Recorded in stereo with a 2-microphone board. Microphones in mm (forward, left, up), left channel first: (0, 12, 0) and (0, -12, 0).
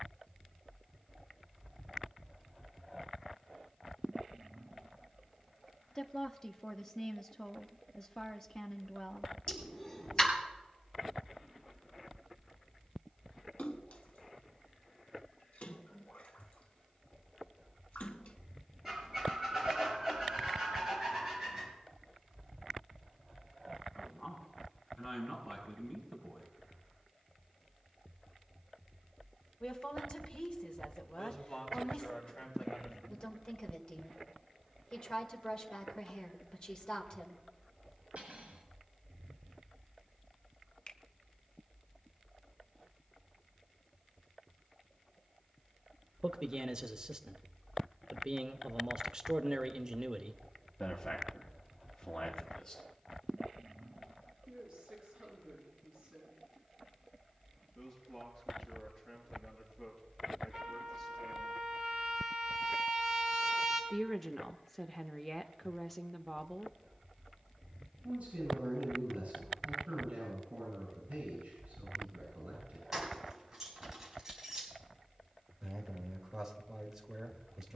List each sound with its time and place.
6.0 s a woman speaking: 25° left (ahead or behind), 0.7 m
9.5 s a pop: 30° left (ahead or behind), 6 m
13.6 s a splash: 70° left (ahead or behind), 1.3 m
18.9 s a squeak: 5° right (ahead or behind), 5 m
23.9 s a man speaking: 15° left (ahead or behind), 6 m
29.6 s a woman speaking: 45° left (ahead or behind), 2 m
31.2 s a man speaking: 40° left (ahead or behind), 4 m
33.1 s a woman speaking: 35° left (ahead or behind), 2.5 m
38.1 s cutlery clinking: 55° right (ahead or behind), 7 m
40.9 s a finger snap: 50° left (ahead or behind), 0.8 m
46.2 s a man speaking: 25° right (ahead or behind), 0.7 m
50.8 s a man speaking: 35° left (ahead or behind), 1.5 m
54.5 s a woman speaking: 25° right (ahead or behind), 8 m
57.8 s a man speaking: 25° left (ahead or behind), 8.5 m
60.5 s a trumpet: 25° right (ahead or behind), 3 m
63.9 s a woman speaking: 5° left (ahead or behind), 0.6 m
68.0 s a man speaking: 50° right (ahead or behind), 6.5 m
72.9 s keys jangling: 15° right (ahead or behind), 4 m
75.6 s a man speaking: 15° right (ahead or behind), 2.5 m